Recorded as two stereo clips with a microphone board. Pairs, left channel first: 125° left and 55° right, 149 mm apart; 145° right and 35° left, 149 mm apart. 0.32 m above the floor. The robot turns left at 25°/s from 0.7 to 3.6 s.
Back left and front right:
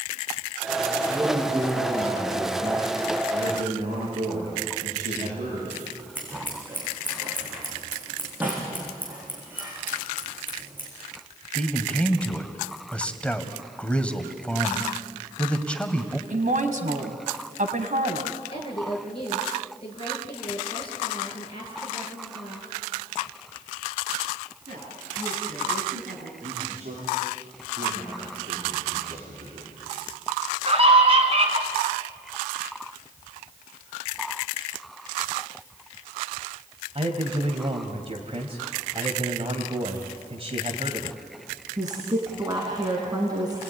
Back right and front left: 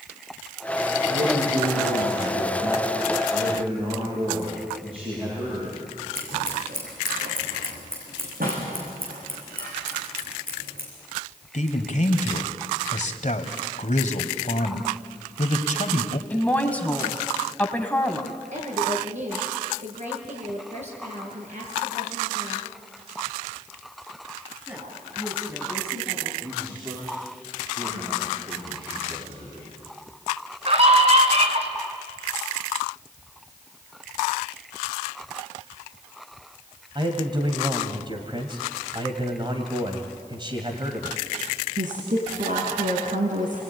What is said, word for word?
Stephen came to it, a stout, grizzled farmer, with a chubby... In Moy's home, up in Harlem. Everybody knew the great idiot first came out and asked the governor's name. I had been doing wrong, my dear prince. I had been a naughty boy, and she had heard of it. His thick black hair clung to his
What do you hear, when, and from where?
1.1 s a man speaking: 45° left, 10 m; by 5.8 s 20° right, 10 m
6.2 s scissors: 20° left, 6 m
11.5 s a man speaking: 155° right, 2 m
16.3 s a woman speaking: 65° right, 2.5 m
18.5 s a woman speaking: 70° left, 6.5 m
24.7 s a woman speaking: 40° right, 6.5 m
26.4 s a man speaking: 25° right, 10 m
30.6 s a scream: 10° right, 3 m
37.0 s a man speaking: 15° right, 2 m
41.8 s a woman speaking: 5° left, 3.5 m